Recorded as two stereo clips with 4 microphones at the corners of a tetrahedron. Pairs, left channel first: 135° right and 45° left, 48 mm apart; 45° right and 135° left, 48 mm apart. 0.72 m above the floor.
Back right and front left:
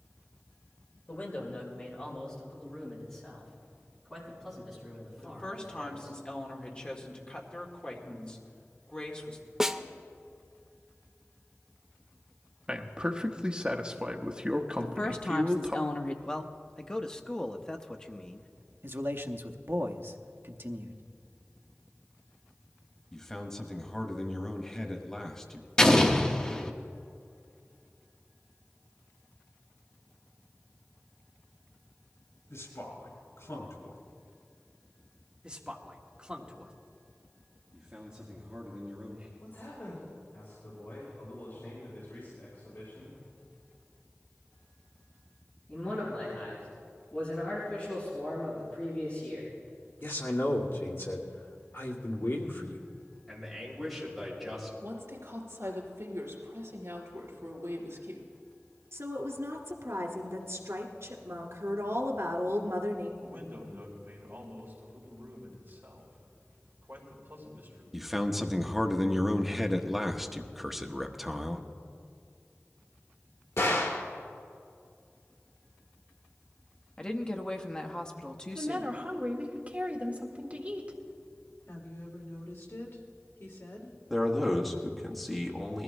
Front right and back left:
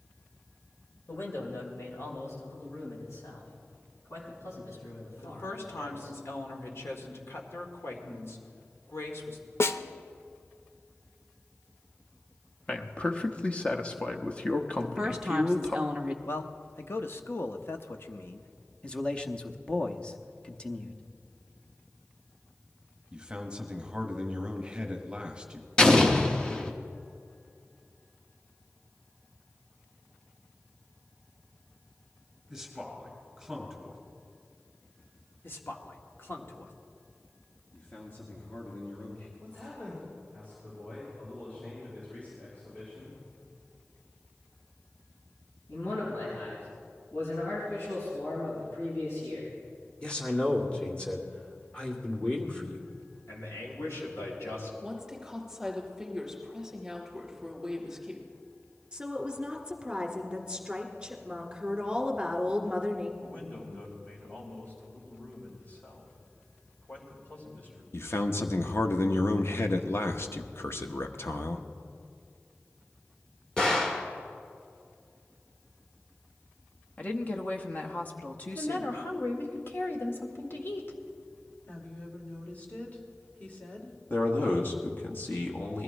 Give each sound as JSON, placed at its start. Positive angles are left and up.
{"t": 1.1, "sound": "a man speaking", "azimuth_deg": -85, "distance_m": 2.5}
{"t": 5.2, "sound": "a woman speaking", "azimuth_deg": -65, "distance_m": 1.9}
{"t": 9.6, "sound": "a snare drum", "azimuth_deg": -35, "distance_m": 0.5}
{"t": 12.7, "sound": "a man speaking", "azimuth_deg": -10, "distance_m": 0.9}
{"t": 14.8, "sound": "a woman speaking", "azimuth_deg": -165, "distance_m": 0.6}
{"t": 16.2, "sound": "a man speaking", "azimuth_deg": -60, "distance_m": 0.8}
{"t": 18.8, "sound": "a man speaking", "azimuth_deg": 20, "distance_m": 0.8}
{"t": 23.1, "sound": "a man speaking", "azimuth_deg": 165, "distance_m": 1.1}
{"t": 25.8, "sound": "an explosion", "azimuth_deg": -80, "distance_m": 1.0}
{"t": 32.5, "sound": "a man speaking", "azimuth_deg": -140, "distance_m": 4.0}
{"t": 35.4, "sound": "a man speaking", "azimuth_deg": -20, "distance_m": 1.4}
{"t": 37.7, "sound": "a man speaking", "azimuth_deg": -15, "distance_m": 1.6}
{"t": 39.4, "sound": "a man speaking", "azimuth_deg": -105, "distance_m": 4.0}
{"t": 45.7, "sound": "a man speaking", "azimuth_deg": -75, "distance_m": 4.5}
{"t": 50.0, "sound": "a man speaking", "azimuth_deg": -110, "distance_m": 2.0}
{"t": 53.3, "sound": "a man speaking", "azimuth_deg": -45, "distance_m": 4.5}
{"t": 54.8, "sound": "a woman speaking", "azimuth_deg": 50, "distance_m": 3.0}
{"t": 58.9, "sound": "a woman speaking", "azimuth_deg": 60, "distance_m": 1.8}
{"t": 63.2, "sound": "a man speaking", "azimuth_deg": 5, "distance_m": 3.0}
{"t": 67.9, "sound": "a man speaking", "azimuth_deg": -40, "distance_m": 0.9}
{"t": 73.6, "sound": "a gunshot", "azimuth_deg": -120, "distance_m": 1.8}
{"t": 77.0, "sound": "a woman speaking", "azimuth_deg": -70, "distance_m": 1.0}
{"t": 78.5, "sound": "a woman speaking", "azimuth_deg": -10, "distance_m": 1.8}
{"t": 81.7, "sound": "a woman speaking", "azimuth_deg": -105, "distance_m": 2.0}
{"t": 84.1, "sound": "a man speaking", "azimuth_deg": -50, "distance_m": 1.5}